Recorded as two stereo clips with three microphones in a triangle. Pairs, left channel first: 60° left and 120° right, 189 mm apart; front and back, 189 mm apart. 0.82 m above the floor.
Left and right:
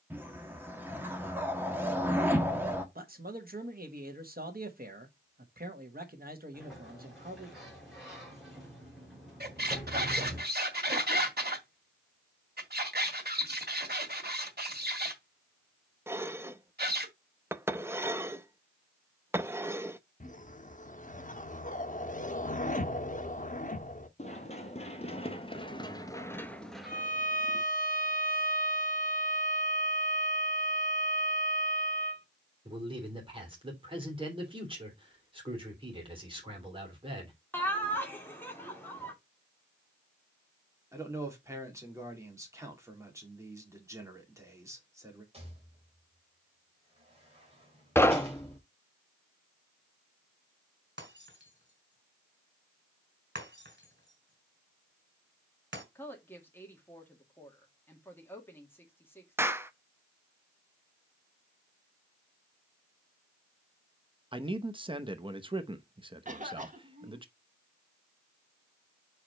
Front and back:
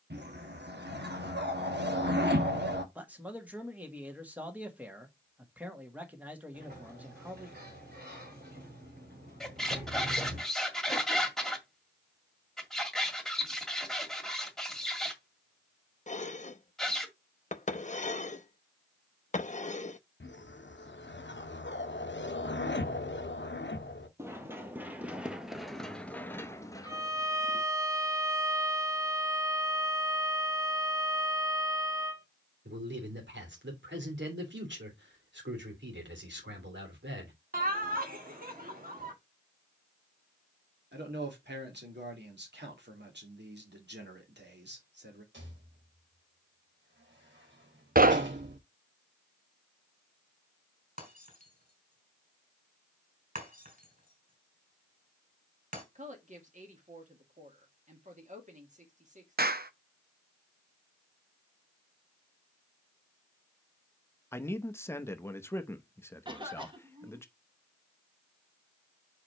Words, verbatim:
But some other German aviators saw the affair, apparently recognized our uniforms, and probably... Will live in the past, the present, and the future, Scrooge repeated as he scrambled out of bed. I don't know if parents and guardians count for much in these degenerate days, said Rick. Kullak gives eighty-four to the quarter, and for the opening sixty-six... I needn't send it when it's written, he said to himself, and the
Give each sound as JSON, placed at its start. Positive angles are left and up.
{"t": 0.1, "sound": "a whoosh", "azimuth_deg": 160, "distance_m": 1.4}
{"t": 3.0, "sound": "a man speaking", "azimuth_deg": -100, "distance_m": 1.5}
{"t": 6.5, "sound": "a sliding door", "azimuth_deg": 150, "distance_m": 3.5}
{"t": 9.4, "sound": "a squeak", "azimuth_deg": -90, "distance_m": 1.7}
{"t": 16.1, "sound": "dishes clattering", "azimuth_deg": -40, "distance_m": 0.5}
{"t": 20.2, "sound": "a whoosh", "azimuth_deg": 15, "distance_m": 0.7}
{"t": 24.2, "sound": "running footsteps", "azimuth_deg": 105, "distance_m": 1.4}
{"t": 26.9, "sound": "a violin", "azimuth_deg": 105, "distance_m": 1.3}
{"t": 32.6, "sound": "a man speaking", "azimuth_deg": 180, "distance_m": 3.0}
{"t": 37.5, "sound": "laughter", "azimuth_deg": 140, "distance_m": 1.7}
{"t": 40.9, "sound": "a man speaking", "azimuth_deg": 165, "distance_m": 2.0}
{"t": 45.3, "sound": "a rattle", "azimuth_deg": -175, "distance_m": 3.0}
{"t": 48.0, "sound": "knocking", "azimuth_deg": 135, "distance_m": 0.6}
{"t": 51.0, "sound": "breaking glass", "azimuth_deg": -140, "distance_m": 3.5}
{"t": 56.0, "sound": "a woman speaking", "azimuth_deg": 135, "distance_m": 1.9}
{"t": 59.4, "sound": "a clap", "azimuth_deg": 165, "distance_m": 0.6}
{"t": 64.3, "sound": "a man speaking", "azimuth_deg": -70, "distance_m": 0.8}
{"t": 66.2, "sound": "a cough", "azimuth_deg": -130, "distance_m": 1.3}